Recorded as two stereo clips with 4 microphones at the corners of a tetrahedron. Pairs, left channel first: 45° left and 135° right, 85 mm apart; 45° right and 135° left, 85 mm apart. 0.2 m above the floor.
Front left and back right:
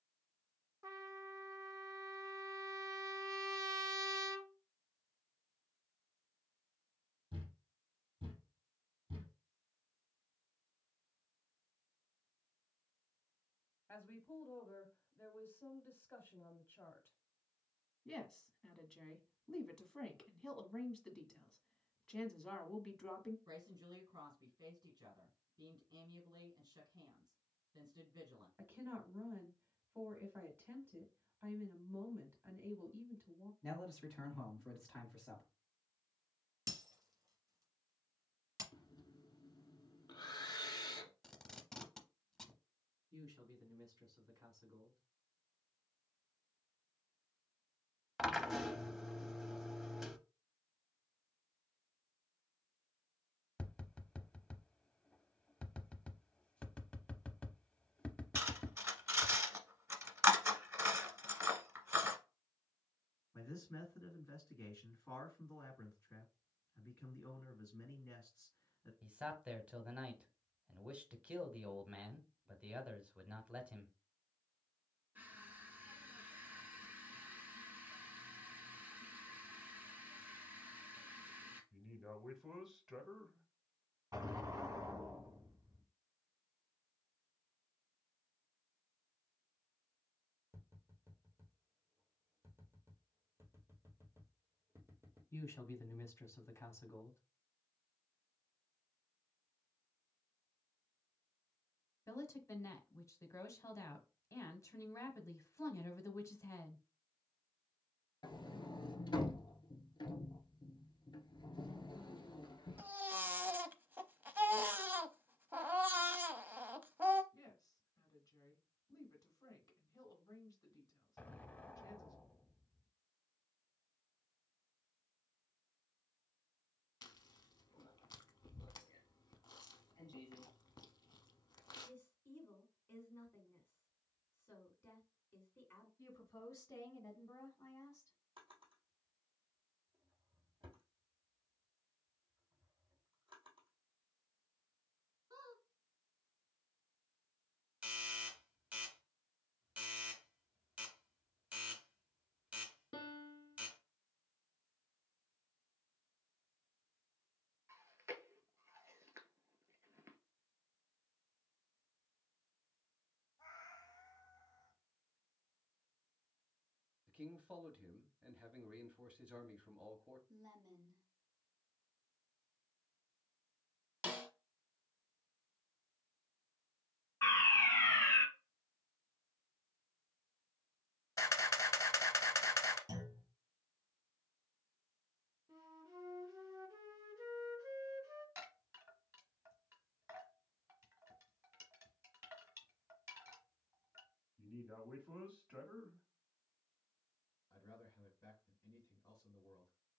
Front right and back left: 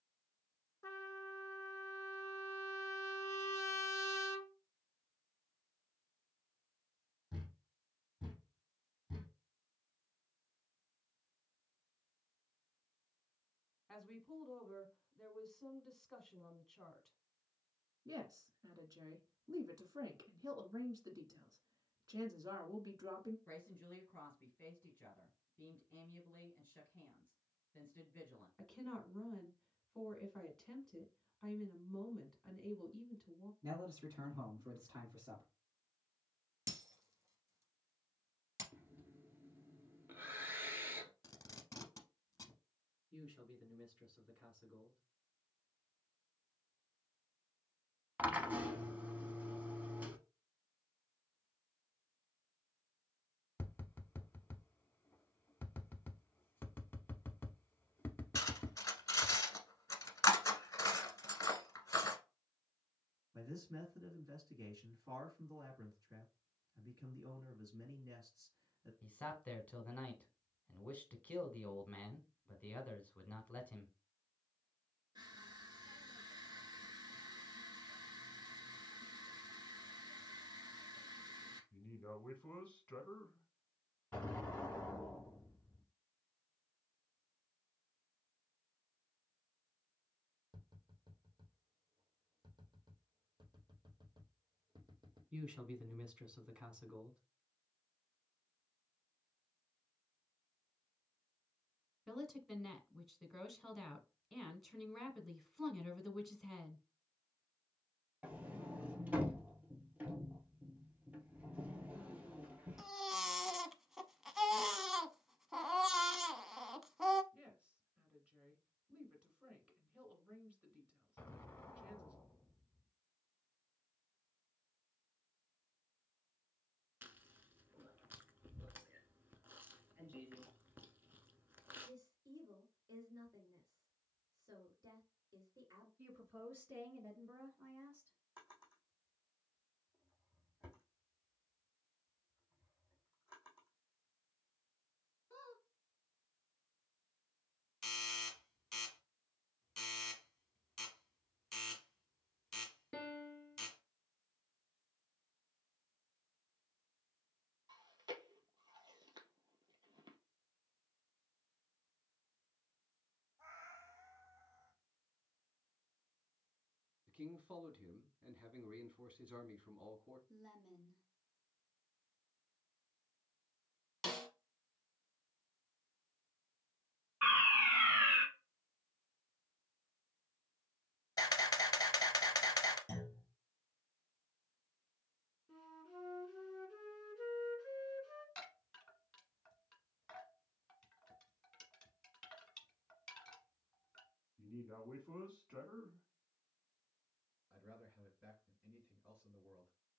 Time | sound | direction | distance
0.8 | a trumpet | 90° right | 0.6 m
7.3 | a thud | 140° right | 2.5 m
13.9 | a woman speaking | 35° left | 1.0 m
18.1 | a woman speaking | 125° left | 1.3 m
23.5 | a woman speaking | 110° right | 2.5 m
28.6 | a woman speaking | 125° right | 1.6 m
33.6 | a man speaking | 125° left | 1.6 m
36.7 | breaking glass | 175° right | 1.9 m
38.7 | breathing | 75° left | 1.0 m
41.2 | tape being pulled | 40° right | 0.8 m
43.1 | a man speaking | 150° right | 2.5 m
48.2 | a drill | 150° left | 0.7 m
53.6 | tapping | 20° right | 0.5 m
58.4 | cutlery clinking | 85° right | 0.9 m
63.3 | a man speaking | 115° left | 2.5 m
69.0 | a man speaking | 85° right | 1.0 m
75.2 | crushing | 160° left | 1.1 m
81.7 | a man speaking | 70° right | 1.1 m
84.1 | an explosion | 110° right | 2.5 m
90.5 | tapping | 165° left | 1.3 m
95.3 | a man speaking | 65° left | 1.1 m
102.1 | a woman speaking | 45° left | 1.2 m
108.2 | a sliding door | 65° left | 1.0 m
112.8 | a baby crying | 145° right | 0.5 m
117.3 | a woman speaking | 60° left | 2.0 m
121.2 | an explosion | 10° right | 0.8 m
127.0 | chewing | 75° left | 0.5 m
131.9 | a woman speaking | 105° left | 2 m
136.0 | a woman speaking | 85° left | 1.6 m
138.4 | a drawer | 150° right | 2.5 m
145.3 | a squeak | 110° right | 2.5 m
147.8 | a doorbell | 110° right | 1.4 m
152.9 | a piano | 30° left | 0.6 m
157.7 | chewing | 170° left | 0.7 m
163.4 | a cat meowing | 85° left | 1.8 m
167.1 | a man speaking | straight behind | 1.1 m
170.3 | a woman speaking | 140° right | 1.7 m
174.0 | a snare drum | 120° right | 1.5 m
177.2 | a fire alarm | 70° left | 2.5 m
181.2 | a camera shutter | 5° right | 0.6 m
182.9 | a clunk | 105° right | 3 m
185.5 | a flute | 135° right | 1.7 m
188.3 | a chime | 115° right | 1.4 m
194.4 | a man speaking | 175° right | 1.6 m
197.5 | a man speaking | 65° left | 1.8 m